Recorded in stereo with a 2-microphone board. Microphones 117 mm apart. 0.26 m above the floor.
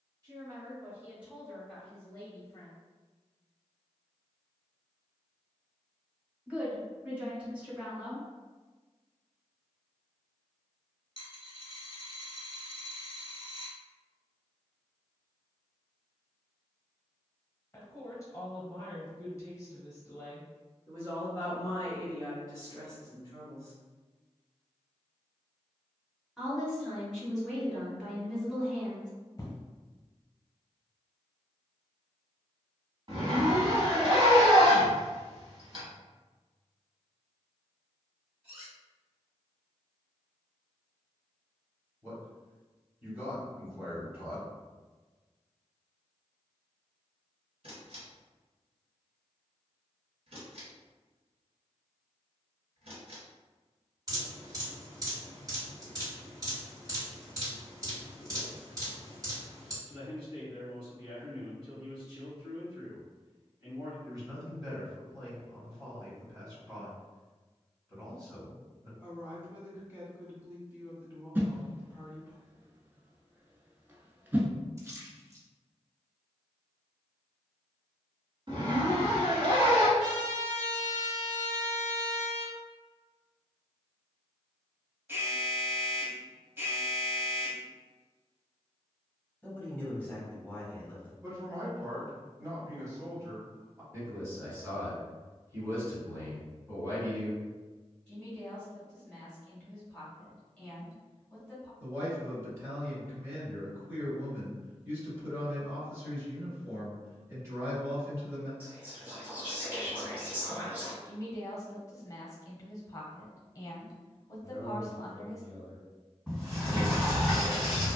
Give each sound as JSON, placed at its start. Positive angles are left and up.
{"t": 0.2, "sound": "a woman speaking", "side_deg": -30, "distance_m": 1.3}
{"t": 6.5, "sound": "a woman speaking", "side_deg": -10, "distance_m": 1.3}
{"t": 11.2, "sound": "a dropped coin", "side_deg": 45, "distance_m": 0.5}
{"t": 17.7, "sound": "a woman speaking", "side_deg": 25, "distance_m": 1.1}
{"t": 20.9, "sound": "a woman speaking", "side_deg": -30, "distance_m": 1.5}
{"t": 26.4, "sound": "a woman speaking", "side_deg": 0, "distance_m": 1.8}
{"t": 29.4, "sound": "an explosion", "side_deg": 30, "distance_m": 1.2}
{"t": 33.1, "sound": "a zipper", "side_deg": -50, "distance_m": 0.9}
{"t": 38.4, "sound": "cutlery clinking", "side_deg": -65, "distance_m": 1.7}
{"t": 42.0, "sound": "a man speaking", "side_deg": -15, "distance_m": 1.1}
{"t": 47.6, "sound": "a camera shutter", "side_deg": -65, "distance_m": 2.0}
{"t": 54.1, "sound": "dripping", "side_deg": -35, "distance_m": 1.9}
{"t": 59.9, "sound": "a man speaking", "side_deg": -35, "distance_m": 1.6}
{"t": 64.0, "sound": "a man speaking", "side_deg": -30, "distance_m": 1.3}
{"t": 69.0, "sound": "a woman speaking", "side_deg": -15, "distance_m": 1.3}
{"t": 71.3, "sound": "a whoosh", "side_deg": -20, "distance_m": 0.5}
{"t": 74.8, "sound": "a splash", "side_deg": -25, "distance_m": 0.6}
{"t": 78.5, "sound": "a zipper", "side_deg": -45, "distance_m": 1.0}
{"t": 80.0, "sound": "a trumpet", "side_deg": -40, "distance_m": 0.6}
{"t": 85.1, "sound": "an alarm", "side_deg": -20, "distance_m": 0.7}
{"t": 89.4, "sound": "a man speaking", "side_deg": 15, "distance_m": 1.0}
{"t": 91.2, "sound": "a man speaking", "side_deg": -25, "distance_m": 1.3}
{"t": 93.9, "sound": "a man speaking", "side_deg": -25, "distance_m": 1.8}
{"t": 98.1, "sound": "a woman speaking", "side_deg": 10, "distance_m": 1.5}
{"t": 101.8, "sound": "a man speaking", "side_deg": -25, "distance_m": 1.9}
{"t": 108.6, "sound": "whispering", "side_deg": -15, "distance_m": 1.3}
{"t": 111.0, "sound": "a woman speaking", "side_deg": 30, "distance_m": 1.0}
{"t": 114.4, "sound": "a man speaking", "side_deg": -50, "distance_m": 2.0}
{"t": 116.3, "sound": "a sliding door", "side_deg": -5, "distance_m": 1.9}